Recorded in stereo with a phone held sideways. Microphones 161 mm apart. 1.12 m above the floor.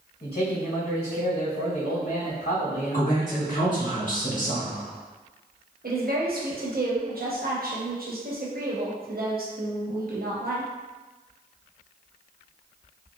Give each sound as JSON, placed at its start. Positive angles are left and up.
{"t": 0.2, "sound": "a man speaking", "side_deg": 80, "distance_m": 1.9}
{"t": 2.9, "sound": "a man speaking", "side_deg": 55, "distance_m": 1.1}
{"t": 5.8, "sound": "a woman speaking", "side_deg": -70, "distance_m": 0.8}